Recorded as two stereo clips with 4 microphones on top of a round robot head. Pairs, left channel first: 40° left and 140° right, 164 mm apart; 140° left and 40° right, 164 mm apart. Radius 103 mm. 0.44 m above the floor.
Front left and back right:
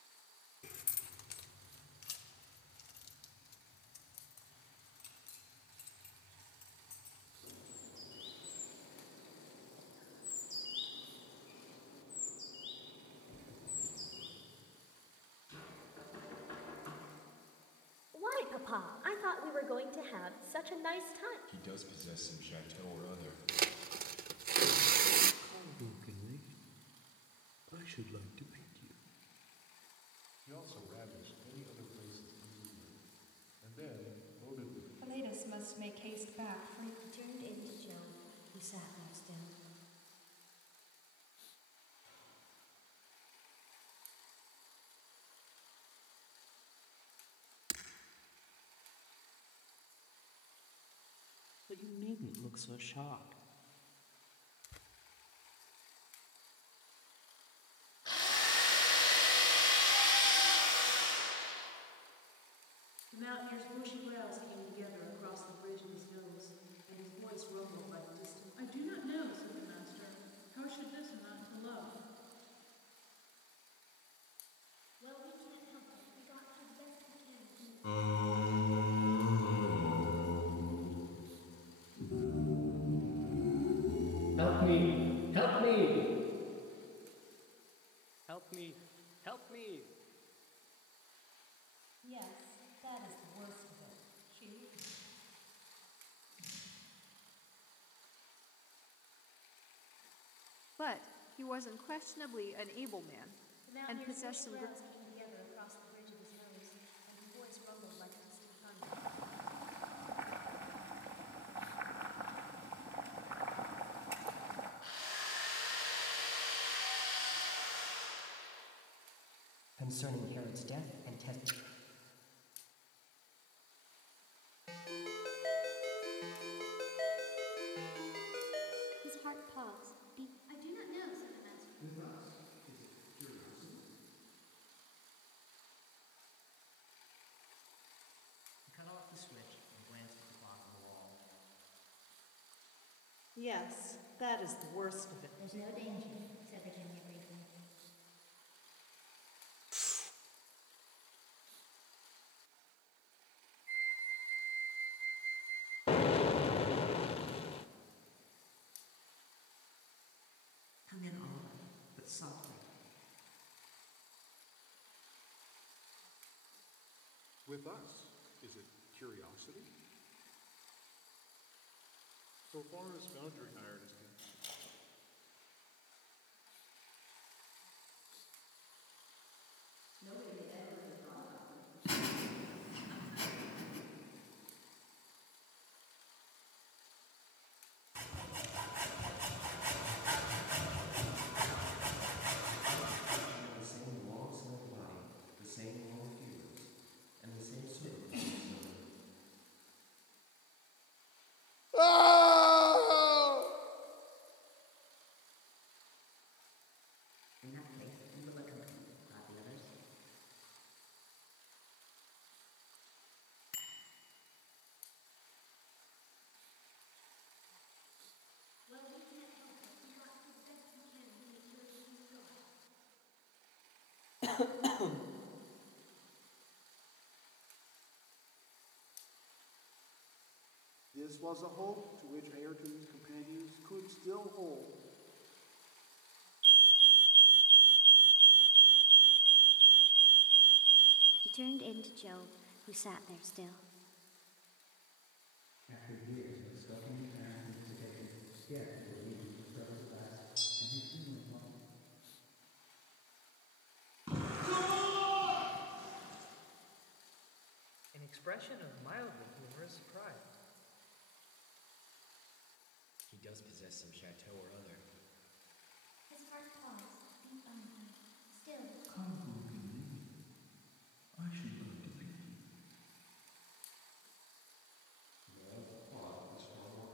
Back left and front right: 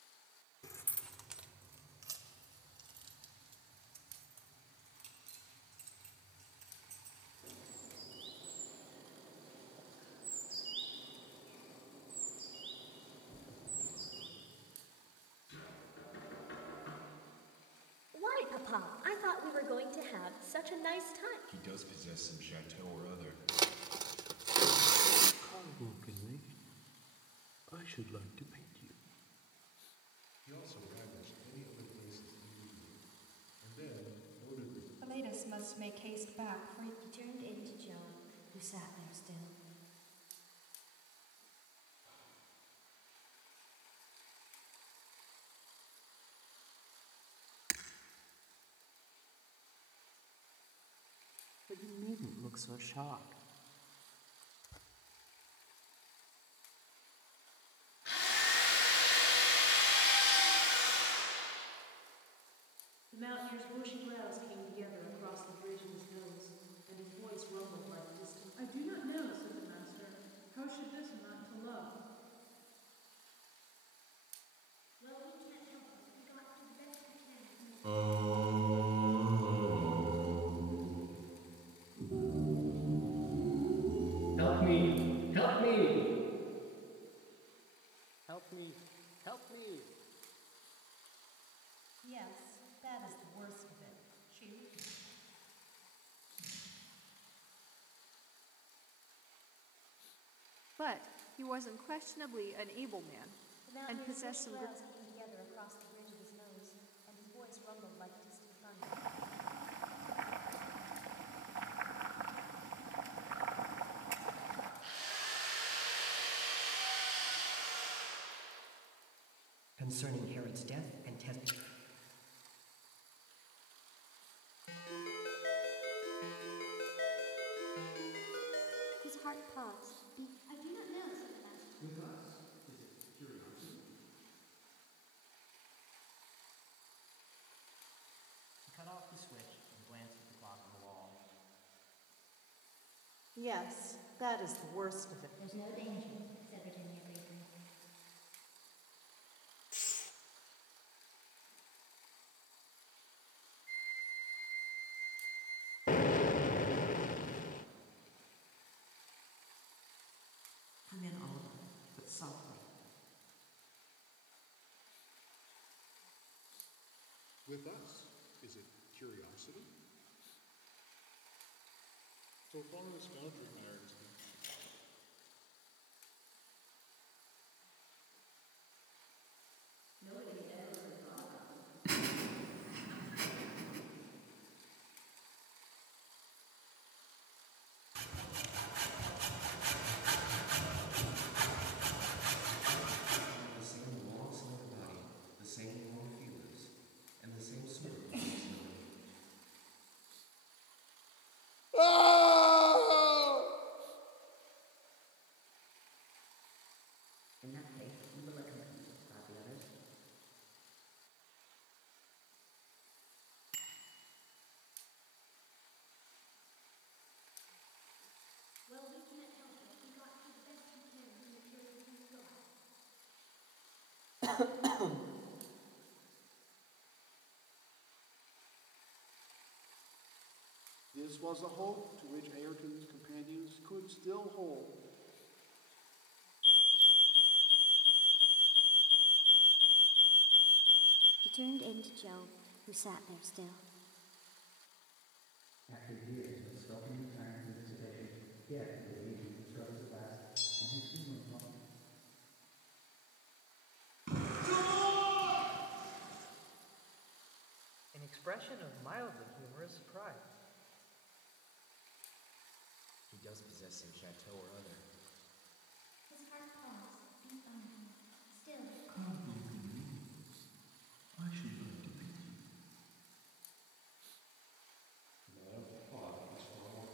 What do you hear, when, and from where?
0.6 s keys jangling: 75° left, 0.7 m; by 8.3 s 5° left, 5 m
7.4 s a bird: 20° left, 3.5 m
13.3 s a splash: 55° left, 2.5 m
15.5 s knocking: 120° left, 4 m
18.1 s a woman speaking: 60° right, 1.6 m
21.5 s a man speaking: 20° right, 3 m
23.5 s tearing paper: 105° right, 0.6 m
25.4 s a man speaking: 135° right, 1.2 m
30.5 s a man speaking: 120° left, 3.5 m
35.0 s a woman speaking: 80° right, 2.5 m
37.0 s a woman speaking: 5° right, 3 m
42.0 s whispering: 20° left, 3.5 m
47.7 s breaking glass: 75° right, 1.4 m
51.7 s a woman speaking: 20° left, 1.2 m
54.6 s tearing paper: 70° left, 0.6 m
58.0 s a drill: 110° left, 5.5 m
63.1 s a woman speaking: 15° left, 5.5 m
68.6 s a woman speaking: 35° left, 6 m
75.0 s a woman speaking: 105° left, 8 m
77.8 s singing: 20° left, 0.7 m
84.4 s a man speaking: 95° left, 7.5 m
88.3 s a man speaking: 115° left, 1.0 m
92.0 s a woman speaking: 80° right, 3 m
94.7 s dripping: 5° right, 9.5 m
100.8 s a woman speaking: straight ahead, 0.7 m
103.7 s a woman speaking: 65° left, 3.5 m
108.8 s boiling: 60° right, 1.8 m
114.8 s a drill: 5° left, 8.5 m
119.8 s a man speaking: 25° right, 2.5 m
121.5 s a splash: 175° left, 1.1 m
124.7 s a ringtone: 130° left, 3.5 m
129.0 s a woman speaking: 170° right, 1.5 m
130.5 s a woman speaking: 65° left, 5 m
131.8 s a man speaking: 65° left, 6.5 m
138.7 s a man speaking: 40° left, 3.5 m
143.4 s a woman speaking: 20° left, 1.9 m
145.4 s a woman speaking: 75° left, 9.5 m
149.7 s breathing: 135° left, 0.9 m
153.7 s a flute: 140° left, 1.0 m
155.9 s an explosion: 95° left, 0.6 m
160.9 s a woman speaking: 60° left, 4.5 m
167.5 s a man speaking: 145° left, 1.7 m
172.5 s a man speaking: 115° left, 1.8 m
174.2 s scissors: 100° left, 3 m
180.0 s a woman speaking: 40° right, 7 m
181.8 s laughter: 15° right, 4.5 m
187.9 s sawing: 60° right, 3.5 m
193.3 s a man speaking: 60° right, 6.5 m
197.8 s a sneeze: 35° left, 3 m
201.7 s a scream: 95° left, 1.1 m
207.4 s a man speaking: 35° left, 6.5 m
213.5 s a bicycle bell: 10° left, 4 m
218.7 s a woman speaking: 45° left, 8 m
224.2 s a cough: 10° left, 1.5 m
230.9 s a man speaking: 80° right, 1.6 m
236.4 s a fire alarm: 115° right, 2 m
241.2 s a woman speaking: 35° right, 0.8 m
245.7 s a man speaking: 70° left, 9.5 m
250.4 s a bell: 110° left, 1.7 m
254.1 s a shout: 65° right, 6 m
257.9 s a man speaking: 40° left, 1.9 m
263.1 s a man speaking: 70° left, 2.5 m
266.1 s a woman speaking: 90° left, 3.5 m
268.9 s a man speaking: 35° right, 4.5 m
275.3 s a man speaking: 15° left, 8 m